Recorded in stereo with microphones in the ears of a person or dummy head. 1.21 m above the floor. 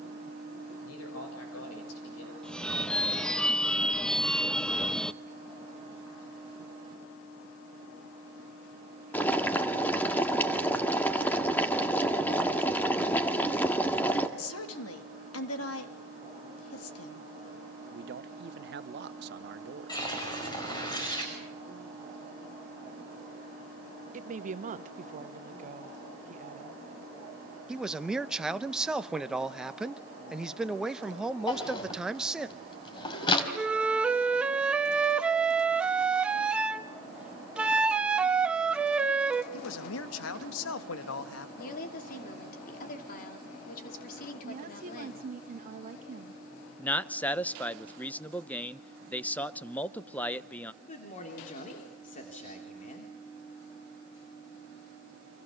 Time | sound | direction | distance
0.8 | a man speaking | 85° left | 7 m
2.4 | a phone ringing | 5° left (ahead or behind) | 0.7 m
9.1 | boiling | 10° left (ahead or behind) | 1.4 m
14.4 | a woman speaking | 75° left (ahead or behind) | 2.5 m
17.9 | a man speaking | 50° right (ahead or behind) | 0.8 m
19.9 | a whoosh | 25° left (ahead or behind) | 6.5 m
24.1 | a woman speaking | 35° right (ahead or behind) | 1.1 m
27.7 | a man speaking | 5° right (ahead or behind) | 0.9 m
31.5 | a drawer | 25° left (ahead or behind) | 3 m
33.5 | a flute | 5° right (ahead or behind) | 0.7 m
39.5 | a man speaking | 85° left | 1.1 m
41.6 | a woman speaking | 50° left (ahead or behind) | 2.5 m
44.4 | a woman speaking | 45° right (ahead or behind) | 1.8 m
46.8 | a man speaking | 10° left (ahead or behind) | 0.7 m
50.8 | a man speaking | 45° left (ahead or behind) | 3.5 m